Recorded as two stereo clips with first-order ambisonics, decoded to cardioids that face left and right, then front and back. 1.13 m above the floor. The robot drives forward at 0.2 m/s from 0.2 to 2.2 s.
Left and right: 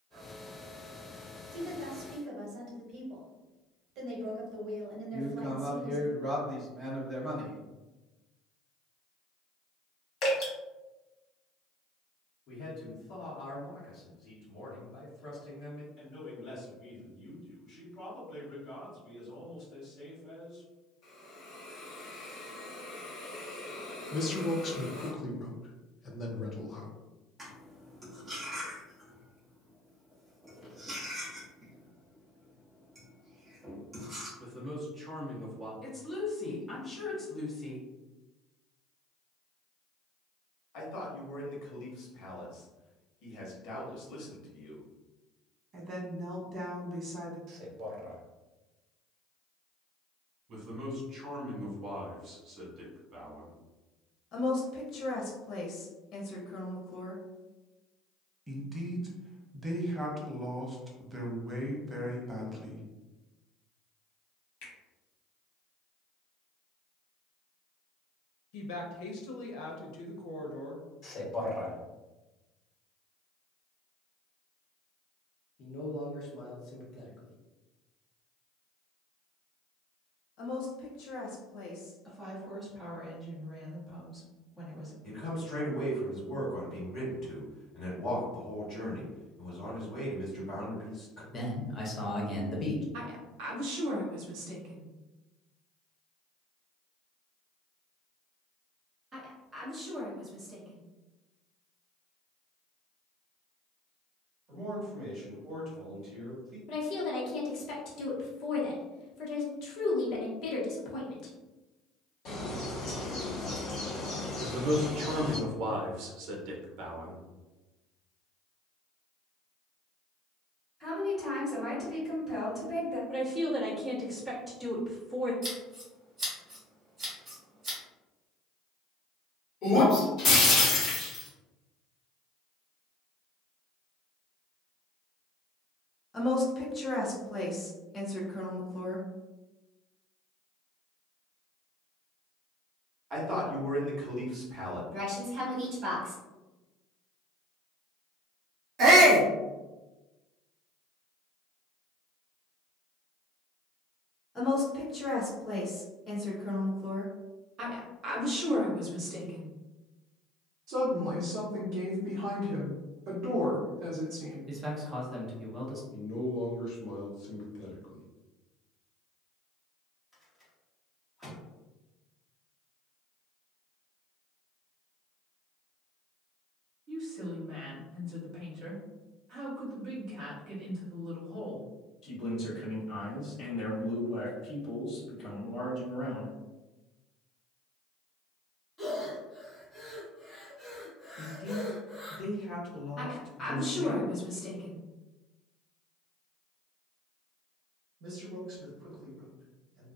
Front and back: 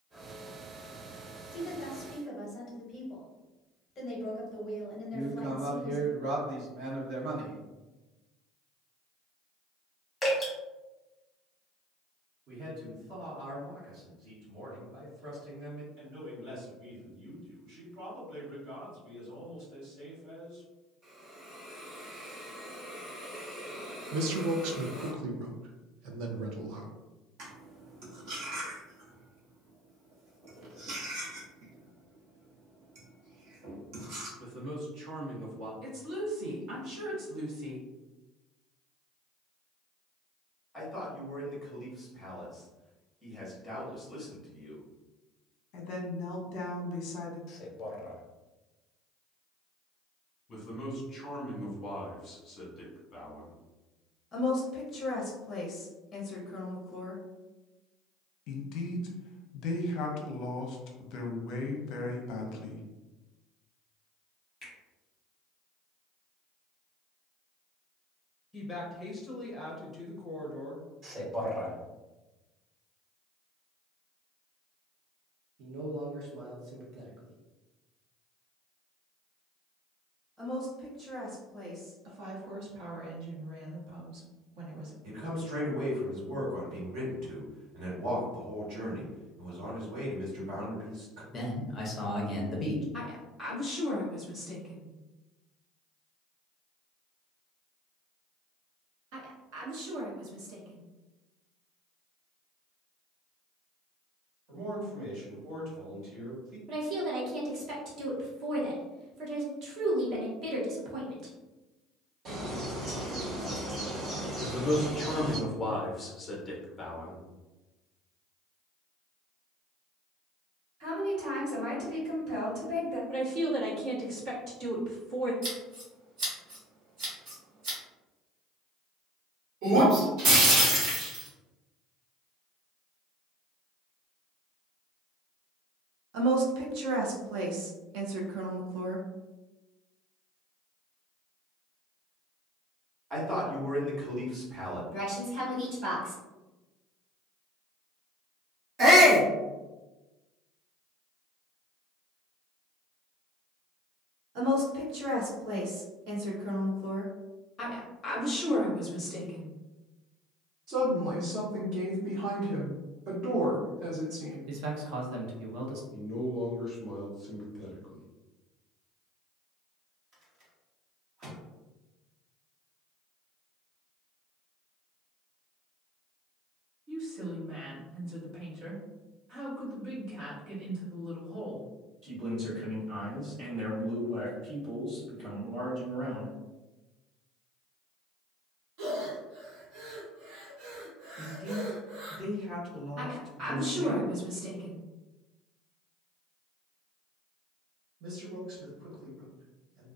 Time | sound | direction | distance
1.5 | a woman speaking | 50° right | 0.8 m
5.1 | a man speaking | 160° right | 0.9 m
10.2 | dripping | 75° left | 1.0 m
12.5 | a man speaking | 140° left | 1.1 m
16.0 | a man speaking | 145° left | 1.7 m
21.0 | a hiss | 115° left | 0.9 m
24.1 | a man speaking | 155° left | 0.5 m
27.4 | cutlery clinking | 165° right | 0.8 m
34.4 | a man speaking | 165° right | 0.9 m
35.8 | a woman speaking | 175° left | 0.8 m
40.7 | a man speaking | 90° left | 1.0 m
45.7 | a woman speaking | 35° right | 0.6 m
47.5 | a man speaking | 50° right | 0.5 m
50.5 | a man speaking | 50° right | 0.9 m
54.3 | a woman speaking | 70° left | 0.6 m
58.5 | a man speaking | 15° right | 0.5 m
64.6 | a finger snap | 80° left | 1.0 m
68.5 | a woman speaking | 80° left | 0.7 m
71.0 | a man speaking | 125° left | 1.3 m
75.6 | a man speaking | 140° left | 0.9 m
80.4 | a woman speaking | 100° left | 1.1 m
82.0 | a woman speaking | straight behind | 0.9 m
85.0 | a man speaking | 145° left | 1.5 m
91.3 | a man speaking | 45° left | 0.5 m
92.9 | a woman speaking | 95° right | 0.7 m
99.1 | a woman speaking | 165° right | 0.9 m
104.5 | a man speaking | 145° right | 1.3 m
106.7 | a woman speaking | 130° left | 0.8 m
112.2 | a bird | 125° left | 1.2 m
114.4 | a man speaking | 80° right | 0.6 m
120.8 | a woman speaking | straight behind | 1.3 m
123.1 | a woman speaking | 170° right | 1.0 m
125.4 | scissors | 150° right | 1.3 m
129.6 | breaking glass | 145° left | 1.4 m
136.1 | a woman speaking | 170° left | 0.5 m
143.1 | a man speaking | 125° right | 0.9 m
144.9 | a woman speaking | 140° right | 1.2 m
148.8 | a shout | 130° right | 1.1 m
154.3 | a woman speaking | 170° left | 1.0 m
157.6 | a woman speaking | 60° right | 0.7 m
160.7 | a woman speaking | 130° right | 0.7 m
164.5 | a man speaking | 160° right | 0.7 m
165.9 | a man speaking | 80° left | 0.7 m
170.1 | a rattle | straight behind | 0.8 m
176.9 | a woman speaking | 135° right | 1.2 m
182.0 | a man speaking | 155° left | 1.6 m
188.8 | breathing | straight behind | 0.7 m
191.2 | a man speaking | 105° left | 0.6 m
193.0 | a woman speaking | 155° left | 0.7 m
198.0 | a man speaking | 125° right | 0.9 m